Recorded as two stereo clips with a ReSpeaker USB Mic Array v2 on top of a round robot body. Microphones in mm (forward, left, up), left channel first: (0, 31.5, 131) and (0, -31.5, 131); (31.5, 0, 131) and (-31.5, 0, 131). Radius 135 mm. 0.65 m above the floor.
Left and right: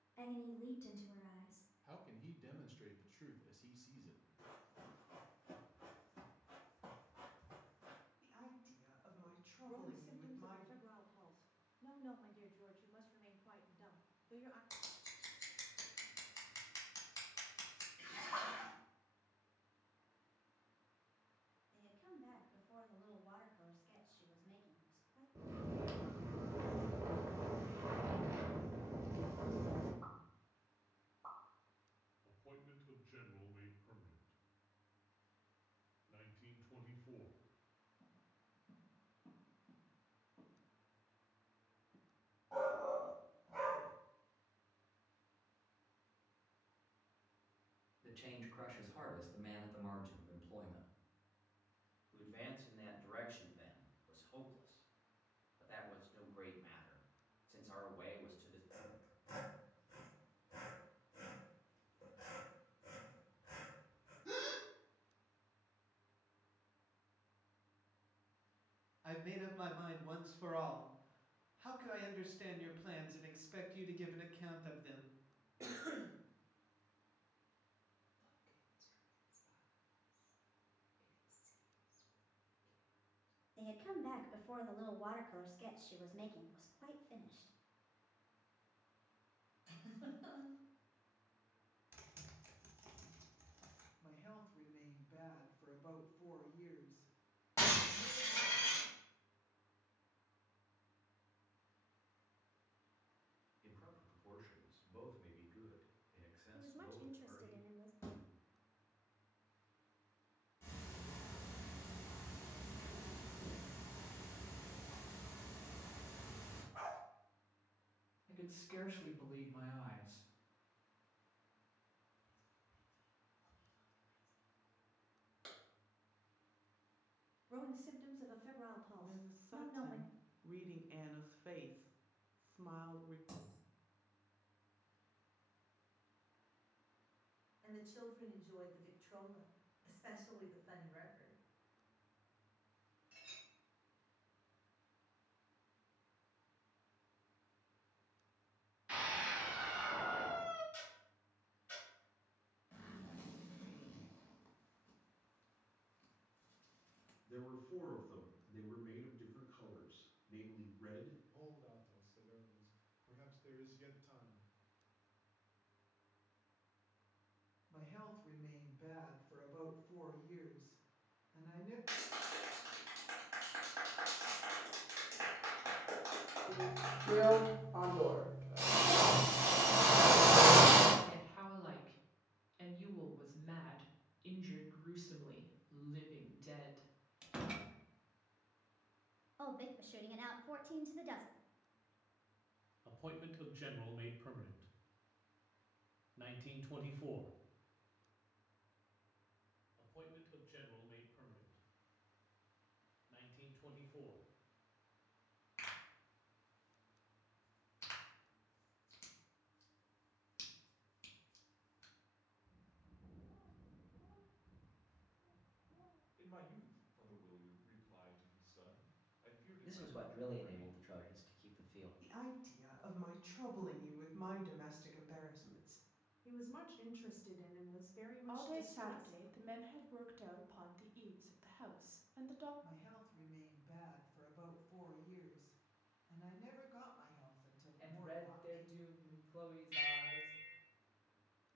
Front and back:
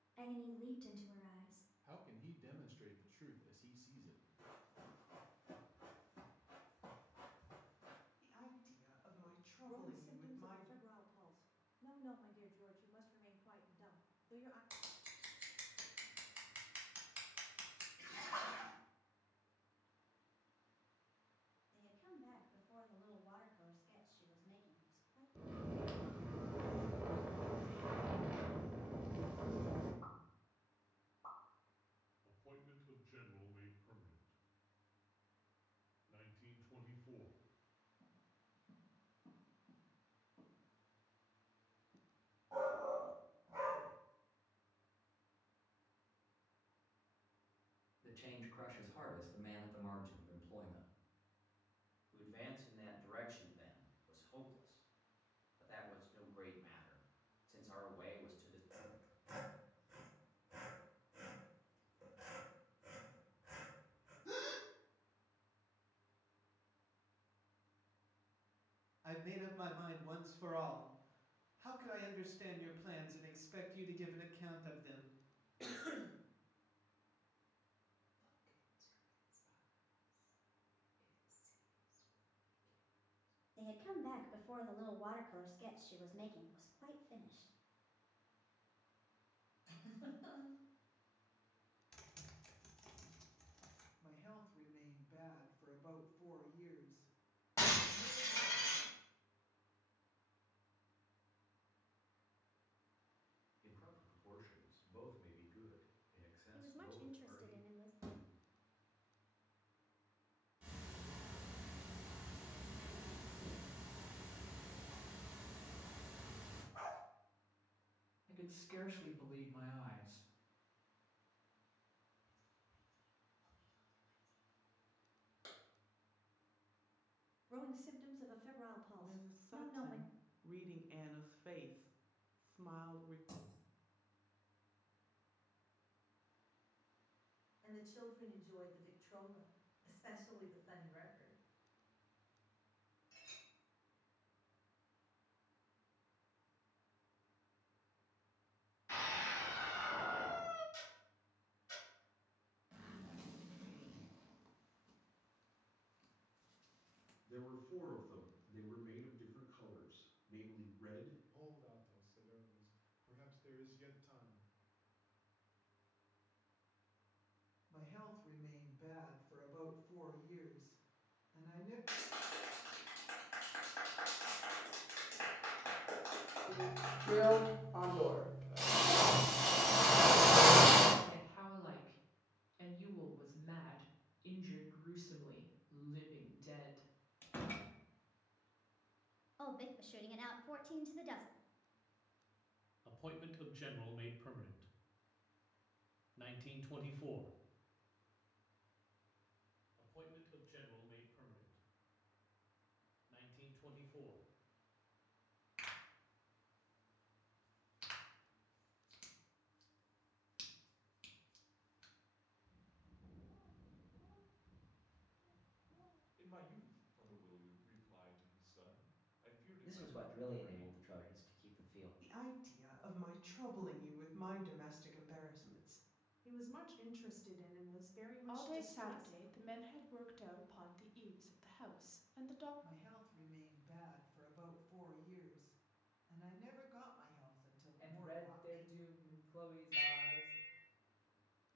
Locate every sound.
0.2 s a woman speaking: 70° left, 1.0 m
1.8 s a man speaking: 170° right, 0.6 m
4.4 s running footsteps: 65° left, 1.0 m; by 8.0 s 25° right, 1.9 m
8.2 s a woman speaking: 60° right, 1.3 m
9.7 s a woman speaking: 20° left, 1.0 m
14.7 s scissors: 115° left, 1.0 m
18.0 s a splash: 20° left, 1.7 m
21.7 s a woman speaking: 15° left, 1.4 m
25.4 s snoring: 115° right, 0.8 m
30.0 s a pop: 5° right, 0.6 m
32.2 s a man speaking: 30° left, 1.7 m
38.0 s footsteps: 150° left, 0.7 m; by 42.0 s 5° right, 1.8 m
42.5 s a shout: straight behind, 0.8 m
48.0 s a man speaking: straight ahead, 1.8 m
52.1 s a man speaking: 25° left, 1.6 m
58.7 s sawing: 100° left, 0.7 m
64.2 s a gasp: 10° left, 1.5 m
69.0 s a man speaking: 150° right, 0.8 m
75.6 s a cough: 85° right, 0.8 m
78.2 s whispering: 25° left, 1.9 m
83.6 s a woman speaking: 10° left, 1.5 m
89.7 s a giggle: 10° right, 1.9 m
91.9 s typing on a keyboard: 75° right, 0.7 m
94.0 s a woman speaking: 40° left, 1.0 m
97.6 s breaking glass: 40° left, 1.2 m
103.6 s a man speaking: 15° right, 1.8 m
106.5 s a woman speaking: 120° right, 0.6 m
108.0 s a thud: 135° left, 0.6 m
110.6 s ticking: 115° left, 1.2 m
116.7 s a dog barking: 20° right, 1.5 m
118.3 s a man speaking: 50° left, 1.7 m
122.2 s whispering: 80° left, 1.2 m
125.5 s a clap: 10° left, 1.2 m
127.5 s a woman speaking: 110° right, 0.7 m
129.0 s a woman speaking: 130° right, 0.6 m
133.3 s a dropped coin: 15° right, 1.8 m
137.6 s a woman speaking: 20° right, 1.8 m
143.1 s a clink: 25° right, 1.9 m
148.9 s a scream: 25° right, 1.7 m
150.7 s ticking: 25° left, 1.7 m
152.7 s a zipper: 120° left, 0.9 m
157.3 s a man speaking: 30° left, 2.0 m
161.3 s a man speaking: 130° right, 0.9 m
167.7 s a woman speaking: 25° left, 1.5 m
171.9 s a clap: 50° right, 1.0 m
176.5 s a drill: 85° right, 1.0 m
181.0 s a woman speaking: straight ahead, 1.6 m
187.2 s a door slam: 25° right, 0.7 m
189.4 s a woman speaking: 65° right, 0.6 m
192.8 s a man speaking: 70° right, 0.6 m
199.8 s a man speaking: 45° left, 1.2 m
205.6 s a pop: 110° left, 1.4 m
212.4 s a bird: 15° left, 1.3 m
216.2 s a man speaking: 75° left, 1.3 m
219.6 s a man speaking: 5° left, 1.4 m
222.0 s a woman speaking: 120° right, 1.1 m
226.2 s a woman speaking: 85° left, 1.0 m
228.3 s a woman speaking: 75° right, 0.7 m
232.6 s a woman speaking: 105° left, 1.2 m
237.8 s a woman speaking: 5° left, 1.7 m
239.7 s a bell: 20° right, 1.6 m